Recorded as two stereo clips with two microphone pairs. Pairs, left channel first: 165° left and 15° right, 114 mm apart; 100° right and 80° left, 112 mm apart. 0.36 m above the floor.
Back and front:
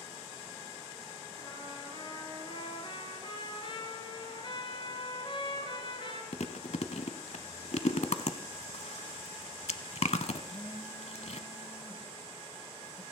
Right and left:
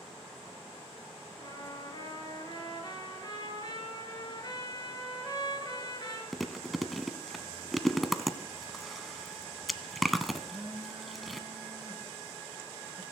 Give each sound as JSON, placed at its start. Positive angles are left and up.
{"t": 1.4, "sound": "a trumpet", "azimuth_deg": -150, "distance_m": 3.0}
{"t": 6.3, "sound": "chewing", "azimuth_deg": 170, "distance_m": 1.0}
{"t": 10.4, "sound": "a phone buzzing", "azimuth_deg": 165, "distance_m": 4.0}